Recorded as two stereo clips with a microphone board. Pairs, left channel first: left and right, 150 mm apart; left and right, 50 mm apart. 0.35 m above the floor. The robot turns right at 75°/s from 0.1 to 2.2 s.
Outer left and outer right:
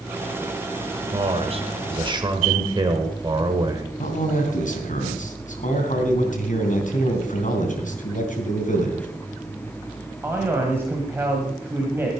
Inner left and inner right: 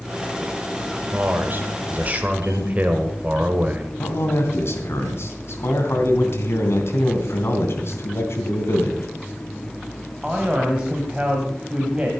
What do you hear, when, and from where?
1.1 s a man speaking: 130° right, 1.4 m; by 3.9 s 45° right, 1.4 m
4.0 s a man speaking: 60° left (ahead or behind), 3 m
10.2 s a man speaking: 15° right (ahead or behind), 2 m